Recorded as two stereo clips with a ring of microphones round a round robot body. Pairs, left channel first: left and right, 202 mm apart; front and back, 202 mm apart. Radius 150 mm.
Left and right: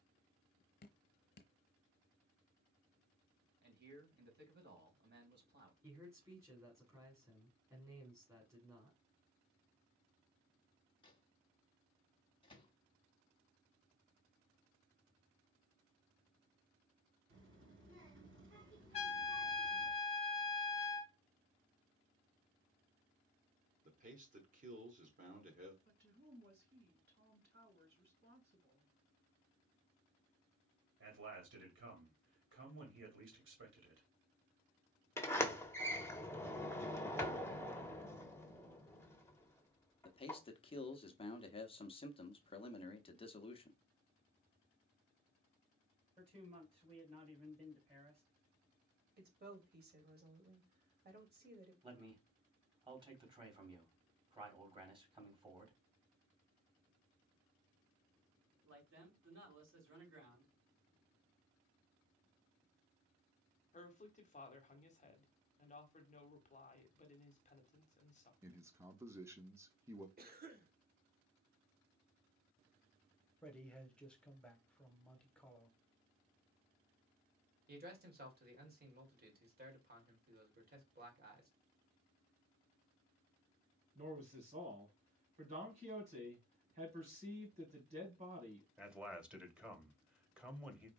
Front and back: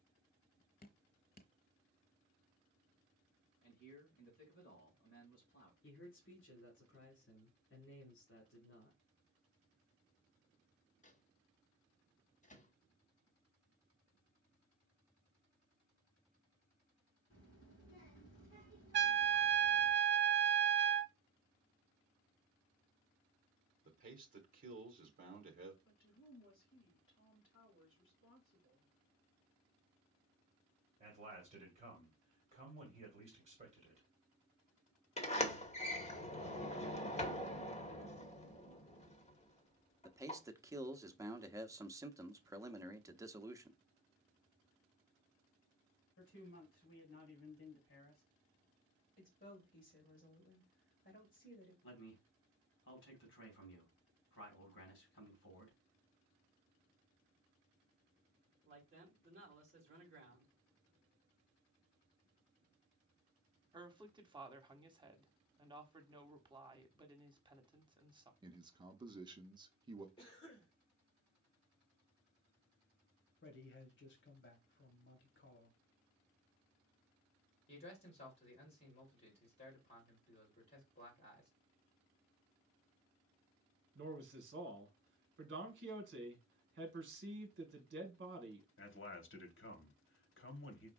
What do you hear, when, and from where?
0.8 s dripping: 50° left, 0.9 m
3.6 s a man speaking: 55° right, 2.5 m
5.8 s a man speaking: 15° right, 3 m
11.0 s a microwave: 35° left, 1.3 m
17.3 s a child speaking: 65° right, 4 m
18.9 s a trumpet: 150° left, 0.7 m
23.9 s a man speaking: 135° right, 1.4 m
25.9 s a woman speaking: 55° right, 4 m
31.0 s a man speaking: 115° right, 2 m
35.2 s a sliding door: 20° left, 1.3 m
40.0 s a man speaking: 120° left, 0.8 m
46.2 s a man speaking: 30° right, 3 m
49.2 s a woman speaking: 55° right, 2.5 m
51.8 s a man speaking: 25° right, 3.5 m
58.6 s a man speaking: 120° right, 2 m
63.7 s a woman speaking: 125° left, 1.3 m
68.4 s a man speaking: 145° right, 0.7 m
70.2 s a cough: 60° right, 1.3 m
73.4 s a man speaking: 5° left, 1.4 m
77.7 s a man speaking: 60° right, 2.5 m
84.0 s a man speaking: 150° right, 1.8 m
88.8 s a man speaking: 5° right, 1.6 m